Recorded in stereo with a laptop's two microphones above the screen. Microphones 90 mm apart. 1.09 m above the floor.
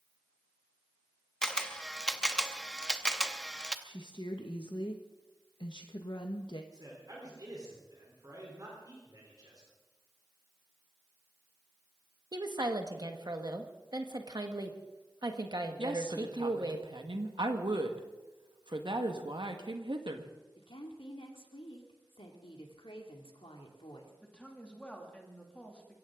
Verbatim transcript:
She steered easily, and she could run. Dick said, I was innocent then, for I had not eaten any chestnut. He was silent again for a little, then said kindly, I think I had better yes, take you away. Companion, I would, for that is why I came hither. It can't be next week, said Edith Craven's quiet voice. The tongue is well, and the pulse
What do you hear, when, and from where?
1.4 s a camera shutter: 5° left (ahead or behind), 0.8 m
3.9 s a woman speaking: 60° left (ahead or behind), 1.0 m
6.7 s a man speaking: 45° right (ahead or behind), 3.5 m
12.3 s a woman speaking: 50° right (ahead or behind), 1.4 m
15.8 s a woman speaking: 60° right (ahead or behind), 1.5 m
20.6 s a woman speaking: 75° left (ahead or behind), 2.5 m
24.2 s a woman speaking: 10° left (ahead or behind), 2.5 m